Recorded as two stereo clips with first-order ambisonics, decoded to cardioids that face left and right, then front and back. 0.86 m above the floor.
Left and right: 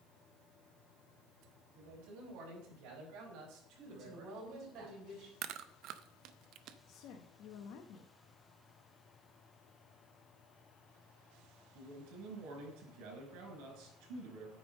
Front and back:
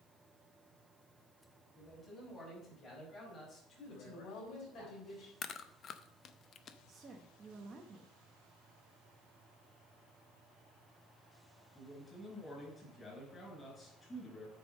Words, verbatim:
We went in the morning to gather groundnuts to the river. Well, with that. Sir, you alarm me. We went in the morning to gather groundnuts to the river.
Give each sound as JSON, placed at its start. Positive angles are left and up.
{"t": 1.8, "sound": "a man speaking", "azimuth_deg": -70, "distance_m": 5.5}
{"t": 3.9, "sound": "a woman speaking", "azimuth_deg": -35, "distance_m": 5.5}
{"t": 5.4, "sound": "chewing", "azimuth_deg": -55, "distance_m": 0.6}
{"t": 6.9, "sound": "a woman speaking", "azimuth_deg": 115, "distance_m": 1.0}
{"t": 11.8, "sound": "a man speaking", "azimuth_deg": -80, "distance_m": 5.0}